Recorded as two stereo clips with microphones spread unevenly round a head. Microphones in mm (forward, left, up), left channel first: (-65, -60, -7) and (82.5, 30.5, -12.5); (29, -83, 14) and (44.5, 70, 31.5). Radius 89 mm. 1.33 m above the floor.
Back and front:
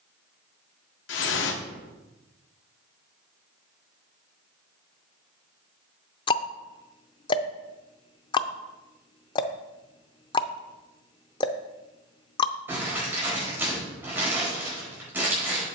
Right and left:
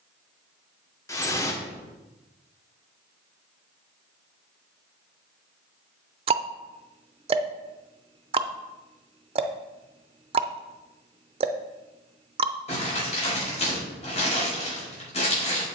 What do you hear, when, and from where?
1.1 s dripping: 165° right, 1.1 m
6.3 s ticking: 145° left, 0.5 m
12.7 s crumpling: 45° right, 5 m